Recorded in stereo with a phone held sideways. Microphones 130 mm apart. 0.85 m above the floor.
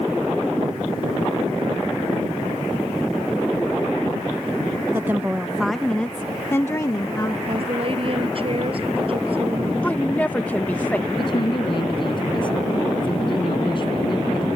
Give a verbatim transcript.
Let them boil five minutes, then drain them out. As the lady in the chairs, I never can be faithful to you, lady.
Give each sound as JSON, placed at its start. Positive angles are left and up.
{"t": 4.9, "sound": "a woman speaking", "side_deg": -20}
{"t": 7.5, "sound": "a woman speaking", "side_deg": -45}
{"t": 9.8, "sound": "a woman speaking", "side_deg": 10}
{"t": 11.2, "sound": "a woman speaking", "side_deg": 40}